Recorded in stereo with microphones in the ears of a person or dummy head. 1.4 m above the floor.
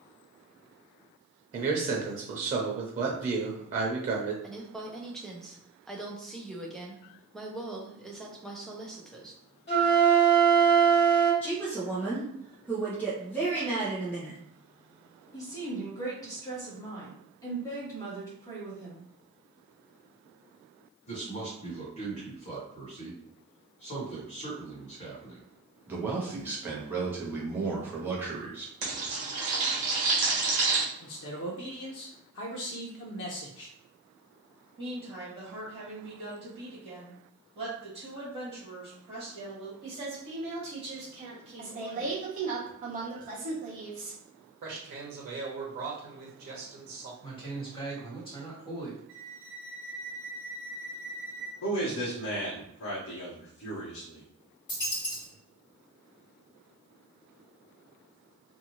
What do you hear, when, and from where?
1.5 s a man speaking: 40° right (ahead or behind), 0.6 m
4.4 s a woman speaking: 5° left (ahead or behind), 0.6 m
9.7 s a flute: 30° left (ahead or behind), 1.5 m
11.4 s a woman speaking: 10° left (ahead or behind), 0.9 m
15.3 s a woman speaking: 20° left (ahead or behind), 1.3 m
21.1 s a man speaking: 35° left (ahead or behind), 1.8 m
25.9 s a man speaking: 10° right (ahead or behind), 0.9 m
28.8 s frying: 45° right (ahead or behind), 1.2 m
31.0 s a man speaking: 55° left (ahead or behind), 0.5 m
34.8 s a woman speaking: 35° right (ahead or behind), 1.6 m
39.8 s a woman speaking: 30° right (ahead or behind), 1.6 m
41.6 s a woman speaking: 40° right (ahead or behind), 0.9 m
44.6 s a man speaking: 50° right (ahead or behind), 1.1 m
47.2 s a man speaking: 25° left (ahead or behind), 1.8 m
49.1 s a flute: 60° right (ahead or behind), 1.1 m
51.6 s a man speaking: 65° left (ahead or behind), 1.0 m
54.7 s a dropped coin: 25° left (ahead or behind), 1.7 m